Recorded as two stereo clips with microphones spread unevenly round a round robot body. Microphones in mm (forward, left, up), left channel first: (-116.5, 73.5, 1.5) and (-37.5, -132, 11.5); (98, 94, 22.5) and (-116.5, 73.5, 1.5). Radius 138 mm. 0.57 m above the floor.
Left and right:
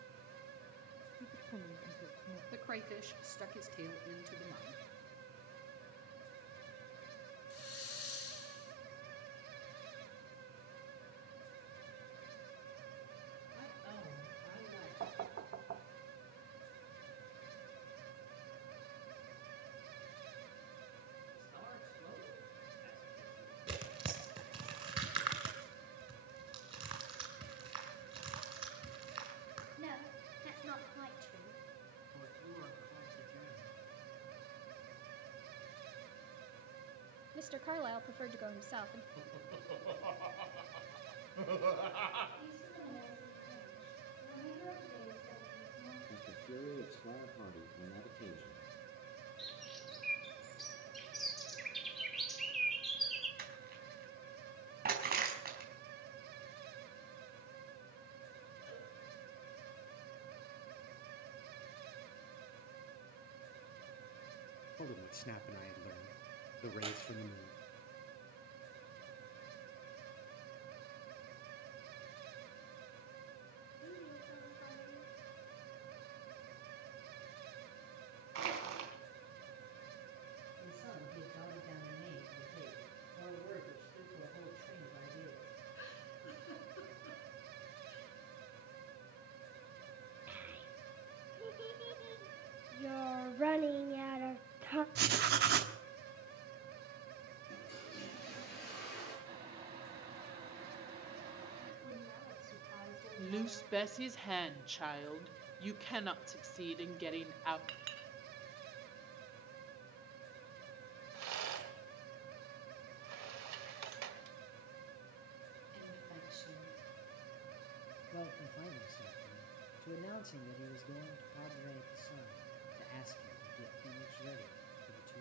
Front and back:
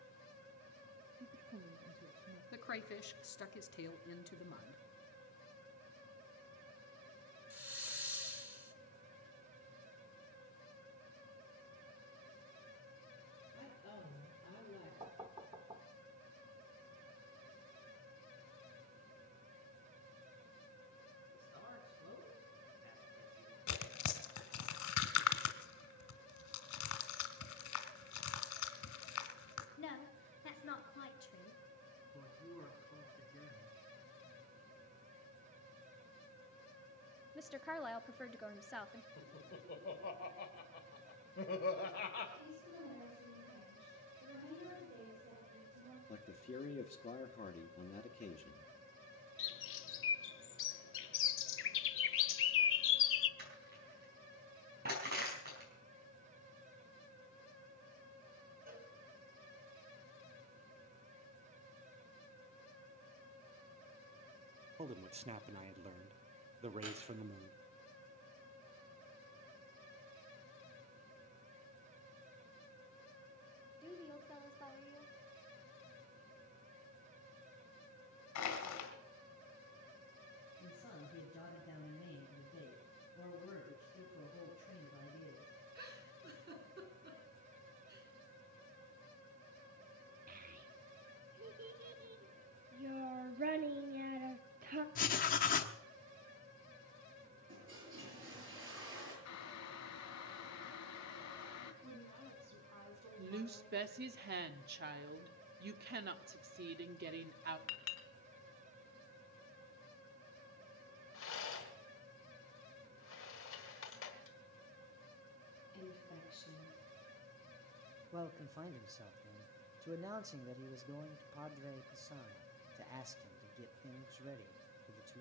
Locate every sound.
1.2 s a woman speaking: 170° right, 0.8 m
2.5 s a woman speaking: 20° right, 1.0 m
7.5 s a hiss: 105° left, 1.8 m
13.5 s a woman speaking: 70° right, 6.5 m
15.0 s knocking: 105° right, 0.8 m
21.3 s a man speaking: 120° right, 6 m
23.7 s tearing paper: 5° left, 1.8 m
29.8 s a woman speaking: 20° right, 1.6 m
32.1 s a man speaking: 80° right, 7.5 m
37.4 s a woman speaking: 100° right, 0.7 m
39.2 s laughter: 55° right, 3 m
42.4 s a woman speaking: 150° left, 10 m
46.1 s a man speaking: 60° left, 1.1 m
49.4 s a bird: 25° left, 0.9 m
53.4 s crushing: 115° right, 4.5 m
58.7 s a cowbell: 135° left, 3.5 m
64.8 s a man speaking: 140° left, 0.8 m
66.8 s keys jangling: 135° right, 3 m
73.8 s a woman speaking: 100° left, 1.7 m
78.3 s crushing: 20° right, 3.5 m
80.6 s a man speaking: 75° right, 4.5 m
85.8 s a giggle: 145° left, 4.5 m
90.3 s a child speaking: 150° right, 0.9 m
95.0 s writing: 40° right, 1.1 m
97.5 s a toilet flushing: 155° left, 7.5 m
99.2 s boiling: 5° left, 2 m
101.8 s a woman speaking: 140° right, 6 m
103.2 s a woman speaking: 160° right, 1.0 m
107.7 s a clink: 20° right, 1.2 m
111.1 s a rattle: 40° right, 1.7 m
115.7 s a woman speaking: 70° right, 5.5 m
118.1 s a man speaking: 125° left, 0.7 m